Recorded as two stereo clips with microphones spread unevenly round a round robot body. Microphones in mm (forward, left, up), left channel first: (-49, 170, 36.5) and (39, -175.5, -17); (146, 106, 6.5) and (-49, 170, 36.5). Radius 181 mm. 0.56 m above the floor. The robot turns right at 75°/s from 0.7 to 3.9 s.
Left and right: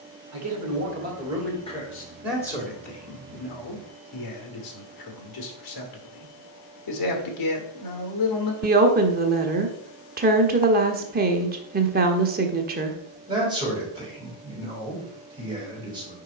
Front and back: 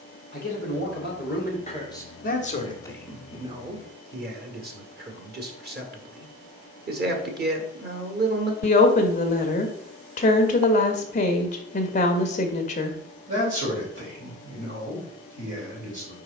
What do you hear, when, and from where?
0.3 s a man speaking: 50° right, 2 m; by 2.1 s 60° left, 2 m
2.2 s a man speaking: straight ahead, 1.8 m; by 8.5 s 125° left, 1.8 m
8.6 s a woman speaking: 35° right, 0.9 m
13.3 s a man speaking: 150° right, 3 m